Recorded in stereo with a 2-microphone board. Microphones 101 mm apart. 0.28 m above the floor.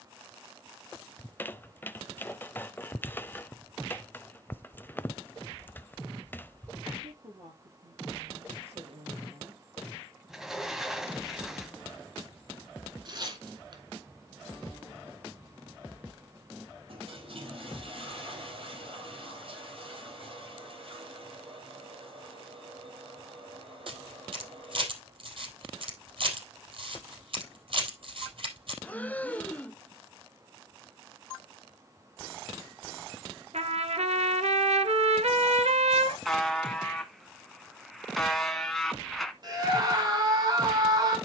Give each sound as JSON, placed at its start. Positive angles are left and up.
{"t": 1.2, "sound": "a squeak", "side_deg": 20, "distance_m": 0.6}
{"t": 7.0, "sound": "a woman speaking", "side_deg": -80, "distance_m": 4.5}
{"t": 10.3, "sound": "a sliding door", "side_deg": -5, "distance_m": 1.1}
{"t": 13.1, "sound": "tearing paper", "side_deg": -45, "distance_m": 3.0}
{"t": 16.9, "sound": "a toilet flushing", "side_deg": -60, "distance_m": 4.0}
{"t": 23.9, "sound": "a camera shutter", "side_deg": -55, "distance_m": 3.5}
{"t": 28.8, "sound": "breathing", "side_deg": 15, "distance_m": 0.5}
{"t": 33.5, "sound": "a trumpet", "side_deg": -85, "distance_m": 1.2}
{"t": 36.2, "sound": "a buzzer", "side_deg": 0, "distance_m": 1.2}
{"t": 39.4, "sound": "a scream", "side_deg": -40, "distance_m": 3.5}